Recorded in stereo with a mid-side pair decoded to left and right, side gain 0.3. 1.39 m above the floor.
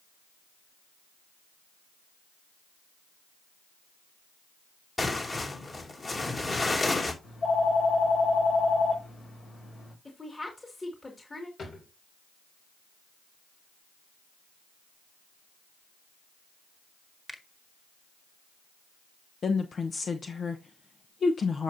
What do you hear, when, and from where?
5.0 s tearing paper: 40° left, 2.5 m
7.2 s a phone ringing: 70° left, 5 m
10.1 s a woman speaking: 30° left, 2 m
11.6 s a drawer: 70° left, 3 m
17.3 s a finger snap: 20° left, 1.8 m
19.4 s a woman speaking: 60° left, 0.8 m